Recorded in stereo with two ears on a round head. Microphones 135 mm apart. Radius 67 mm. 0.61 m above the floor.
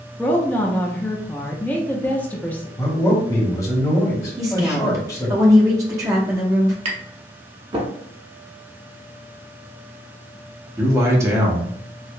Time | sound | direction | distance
0.2 | a woman speaking | 10° left (ahead or behind) | 0.6 m
2.8 | a man speaking | 20° left (ahead or behind) | 1.2 m
4.4 | a woman speaking | 20° right (ahead or behind) | 0.9 m
6.8 | tapping | 35° right (ahead or behind) | 1.0 m
10.8 | a man speaking | 20° right (ahead or behind) | 0.8 m